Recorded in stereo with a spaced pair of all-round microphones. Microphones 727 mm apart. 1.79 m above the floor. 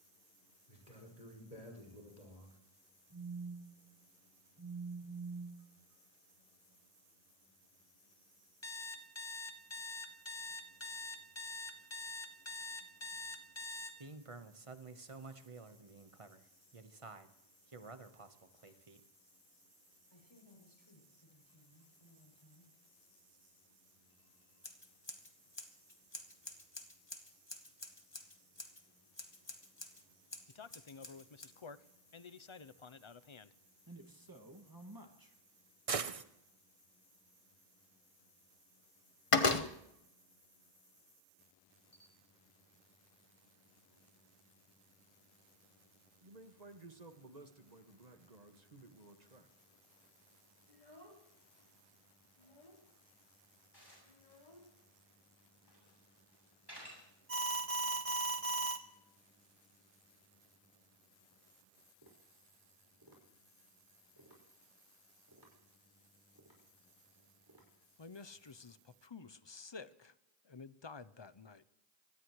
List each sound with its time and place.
0.7 s a man speaking: 70° left (ahead or behind), 6 m
3.1 s a phone buzzing: 40° right (ahead or behind), 8 m
8.6 s an alarm clock: 35° left (ahead or behind), 1.6 m
14.0 s a man speaking: 45° right (ahead or behind), 1.3 m
20.1 s a woman speaking: 40° left (ahead or behind), 7 m
24.6 s scissors: 35° left (ahead or behind), 1.6 m
30.5 s a man speaking: 45° left (ahead or behind), 0.6 m
33.9 s a man speaking: 30° right (ahead or behind), 2.0 m
35.9 s a gunshot: 50° right (ahead or behind), 0.8 m
39.3 s a door slam: 45° left (ahead or behind), 1.1 m
41.9 s a camera shutter: 60° left (ahead or behind), 1.5 m
46.2 s a man speaking: 65° right (ahead or behind), 1.8 m
50.7 s a child speaking: 80° left, 4 m
53.7 s dishes clattering: 30° left (ahead or behind), 7.5 m
57.3 s an alarm: 50° right (ahead or behind), 1.3 m
62.0 s tapping: 30° right (ahead or behind), 6 m
68.0 s a man speaking: 40° left (ahead or behind), 0.7 m